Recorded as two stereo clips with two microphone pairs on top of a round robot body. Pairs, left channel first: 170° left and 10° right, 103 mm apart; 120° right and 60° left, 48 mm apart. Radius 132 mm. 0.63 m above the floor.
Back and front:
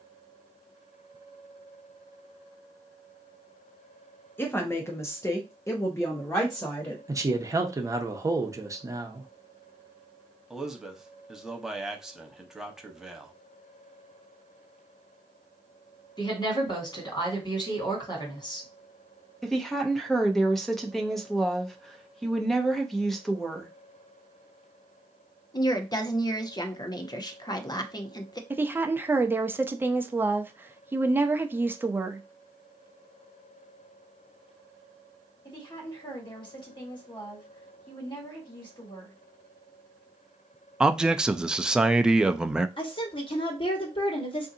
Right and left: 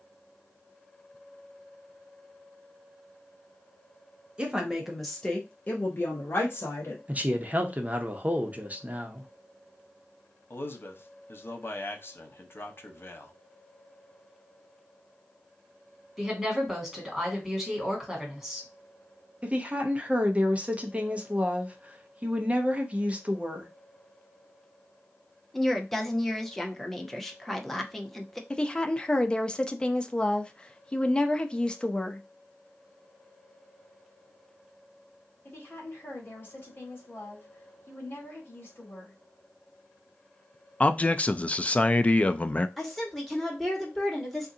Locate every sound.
4.4 s a woman speaking: 115° left, 1.0 m; by 7.0 s 130° right, 1.4 m
7.1 s a man speaking: 30° left, 0.9 m
10.5 s a man speaking: 95° right, 1.0 m
16.2 s a woman speaking: 140° left, 2 m
19.4 s a woman speaking: 95° left, 1.0 m
25.5 s a woman speaking: 155° left, 0.9 m
28.5 s a woman speaking: 70° right, 0.7 m
35.5 s a woman speaking: 160° right, 1.6 m
40.8 s a man speaking: 95° right, 0.5 m
42.8 s a woman speaking: 155° left, 1.6 m